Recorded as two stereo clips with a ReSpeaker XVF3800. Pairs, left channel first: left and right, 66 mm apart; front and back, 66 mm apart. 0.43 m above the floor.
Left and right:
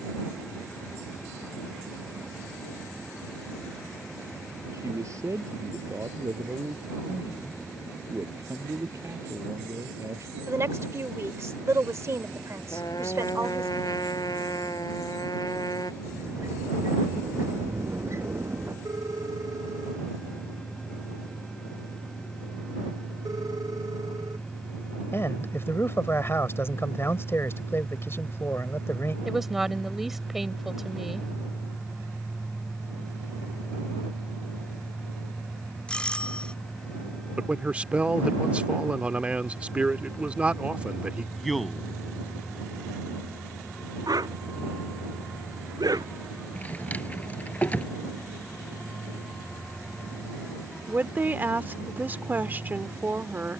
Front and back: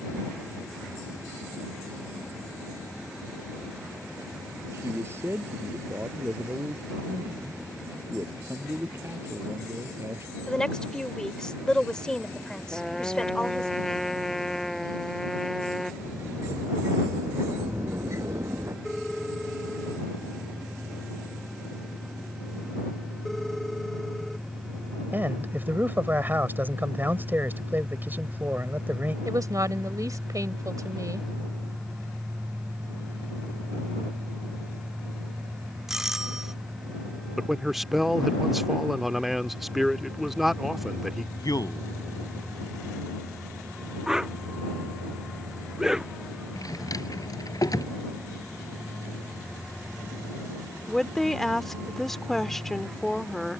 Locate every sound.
4.7 s a man speaking: 130° right
10.5 s a woman speaking: 75° right
12.7 s a trumpet: 85° left
16.0 s a sliding door: 135° right
18.9 s a phone ringing: 85° right
25.1 s a man speaking: 130° left
29.2 s a woman speaking: 175° right
35.9 s a doorbell: 115° left
37.4 s a man speaking: 100° right
41.4 s a man speaking: straight ahead
44.1 s a whoosh: 95° right
46.5 s a drawer: 25° left
50.9 s a woman speaking: 80° right